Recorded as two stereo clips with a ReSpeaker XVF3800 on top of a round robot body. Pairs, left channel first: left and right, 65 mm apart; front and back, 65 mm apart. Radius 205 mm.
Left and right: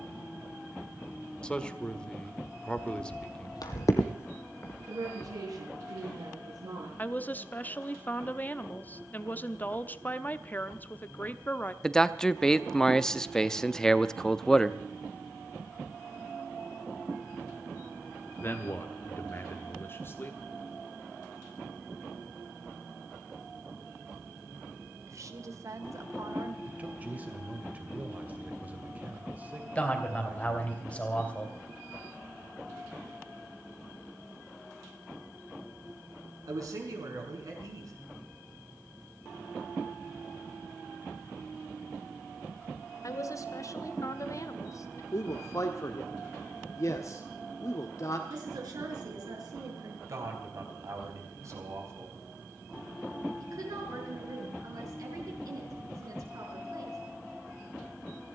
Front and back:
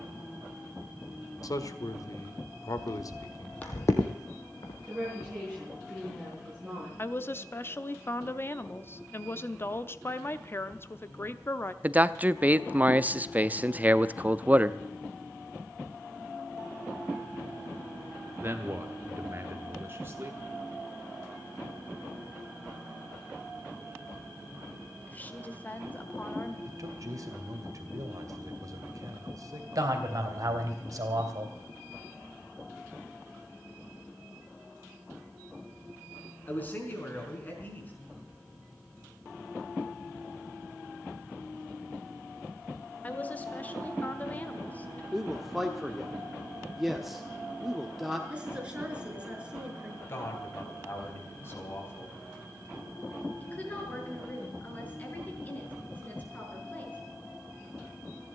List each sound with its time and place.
1.4 s a man speaking: 15° left, 1.6 m
2.8 s footsteps: 160° left, 1.0 m; by 5.3 s 25° left, 3 m
4.9 s a woman speaking: 95° right, 10 m
7.0 s a woman speaking: 40° left, 1.0 m
11.8 s a man speaking: 160° left, 0.8 m
18.4 s a man speaking: 135° left, 1.3 m
25.1 s a woman speaking: 60° right, 2 m
26.6 s a man speaking: 155° right, 2.5 m
29.8 s a man speaking: 160° left, 3 m
36.5 s a man speaking: 60° right, 5 m
43.0 s a woman speaking: 65° left, 1.6 m
45.1 s a man speaking: 95° left, 1.6 m
48.3 s a woman speaking: 105° right, 6.5 m
50.1 s a man speaking: 50° right, 4.5 m
53.4 s a woman speaking: 65° right, 7 m